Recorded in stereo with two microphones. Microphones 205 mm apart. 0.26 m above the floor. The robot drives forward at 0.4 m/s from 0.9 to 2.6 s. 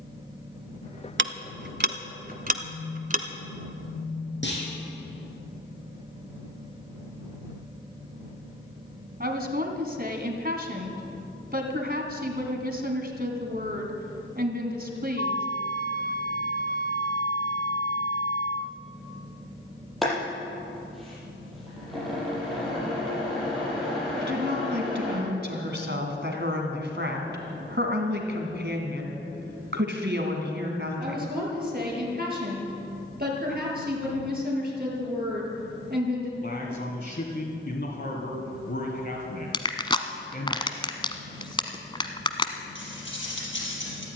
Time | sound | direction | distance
1.2 | ticking | 70° right (ahead or behind) | 0.7 m
2.6 | a phone buzzing | 45° left (ahead or behind) | 3.5 m
4.4 | a clunk | 65° left (ahead or behind) | 5 m
9.2 | a woman speaking | 50° right (ahead or behind) | 2.5 m
15.2 | a flute | 45° left (ahead or behind) | 0.5 m
20.0 | boiling | centre (ahead or behind) | 6.5 m
24.2 | a woman speaking | 60° right (ahead or behind) | 3 m
31.0 | a woman speaking | 50° right (ahead or behind) | 5.5 m
36.4 | a man speaking | 60° left (ahead or behind) | 2.0 m
39.5 | crushing | 25° left (ahead or behind) | 1.0 m
42.8 | cutlery clinking | 70° left (ahead or behind) | 4.5 m